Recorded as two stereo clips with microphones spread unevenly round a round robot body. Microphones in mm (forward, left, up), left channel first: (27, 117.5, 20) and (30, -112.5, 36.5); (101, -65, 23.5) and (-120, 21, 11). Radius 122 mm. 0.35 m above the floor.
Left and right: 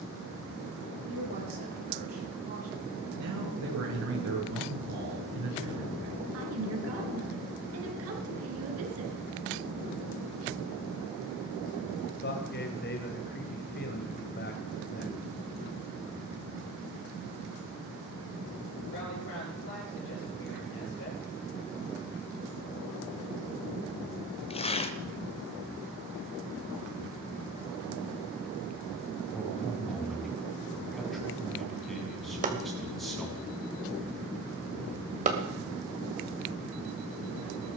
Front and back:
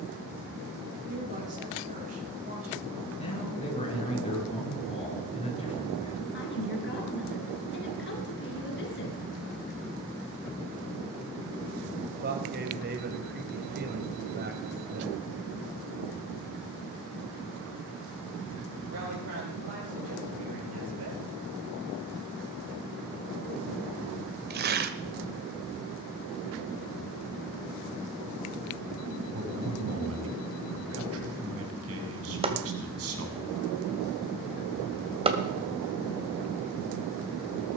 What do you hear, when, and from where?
1.1 s a woman speaking: 145° right, 9 m
3.2 s a man speaking: 85° right, 7 m
6.3 s a woman speaking: 65° right, 4.5 m
12.0 s a man speaking: 120° left, 2.0 m
18.9 s a woman speaking: 130° left, 7.5 m
24.5 s tearing paper: 140° left, 1.3 m
29.3 s a man speaking: straight behind, 3 m
32.4 s chopping: 145° right, 2.5 m